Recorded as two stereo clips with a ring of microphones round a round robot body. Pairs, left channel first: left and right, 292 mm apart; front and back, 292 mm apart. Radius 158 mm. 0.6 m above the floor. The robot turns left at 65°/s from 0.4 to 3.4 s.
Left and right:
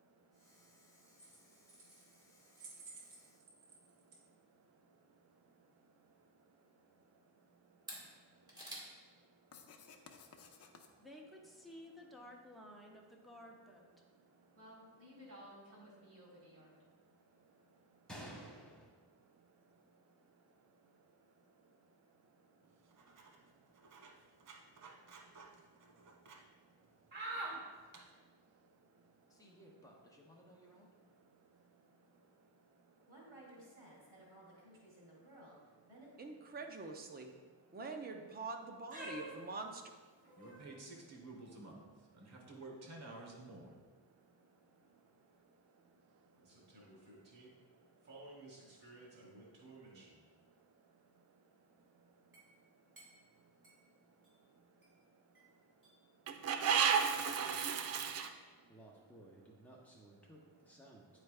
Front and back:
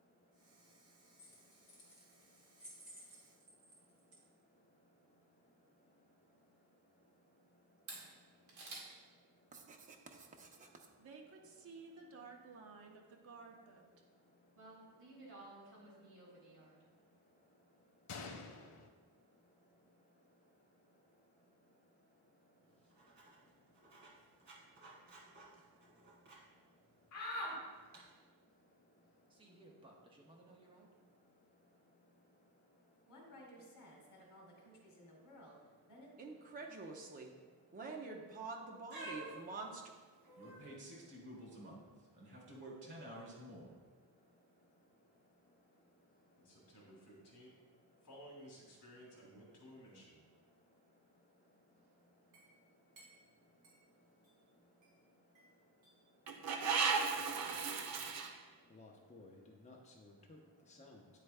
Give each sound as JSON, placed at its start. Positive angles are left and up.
{"t": 1.2, "sound": "keys jangling", "azimuth_deg": 15, "distance_m": 1.5}
{"t": 7.9, "sound": "a camera shutter", "azimuth_deg": -165, "distance_m": 2.0}
{"t": 9.5, "sound": "writing", "azimuth_deg": 120, "distance_m": 0.7}
{"t": 11.0, "sound": "a woman speaking", "azimuth_deg": 180, "distance_m": 0.9}
{"t": 14.6, "sound": "a woman speaking", "azimuth_deg": -130, "distance_m": 3.0}
{"t": 18.1, "sound": "a gunshot", "azimuth_deg": 5, "distance_m": 0.5}
{"t": 22.6, "sound": "writing", "azimuth_deg": -120, "distance_m": 1.0}
{"t": 27.1, "sound": "a shout", "azimuth_deg": -35, "distance_m": 1.6}
{"t": 29.3, "sound": "a woman speaking", "azimuth_deg": 145, "distance_m": 0.9}
{"t": 33.1, "sound": "a woman speaking", "azimuth_deg": -30, "distance_m": 1.7}
{"t": 36.2, "sound": "a woman speaking", "azimuth_deg": -130, "distance_m": 0.7}
{"t": 38.9, "sound": "a cat meowing", "azimuth_deg": -150, "distance_m": 2.5}
{"t": 40.4, "sound": "a man speaking", "azimuth_deg": -125, "distance_m": 1.6}
{"t": 46.4, "sound": "a man speaking", "azimuth_deg": -35, "distance_m": 1.8}
{"t": 52.3, "sound": "a clink", "azimuth_deg": -140, "distance_m": 3.5}
{"t": 56.3, "sound": "a bird", "azimuth_deg": -135, "distance_m": 0.6}
{"t": 58.7, "sound": "a man speaking", "azimuth_deg": 15, "distance_m": 0.6}